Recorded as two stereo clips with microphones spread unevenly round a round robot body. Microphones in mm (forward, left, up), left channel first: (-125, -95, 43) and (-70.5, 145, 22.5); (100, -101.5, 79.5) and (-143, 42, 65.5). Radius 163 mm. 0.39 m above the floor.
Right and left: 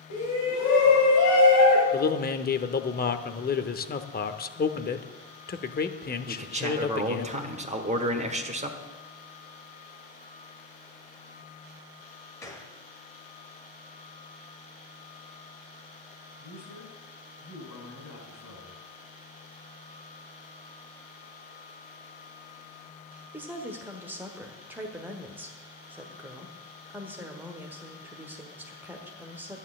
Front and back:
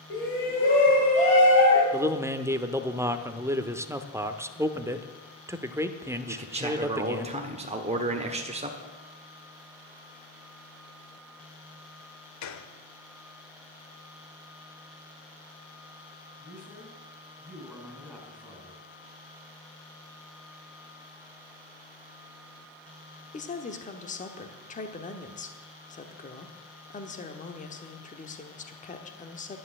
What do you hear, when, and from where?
0.1 s a shout: 70° right, 2.5 m; by 1.8 s 105° right, 3.5 m
1.9 s a man speaking: 140° right, 1.0 m
6.3 s a man speaking: 105° left, 1.5 m
12.4 s a gunshot: 20° right, 1.0 m
16.4 s a man speaking: 115° right, 4.5 m
23.3 s a woman speaking: 10° left, 1.2 m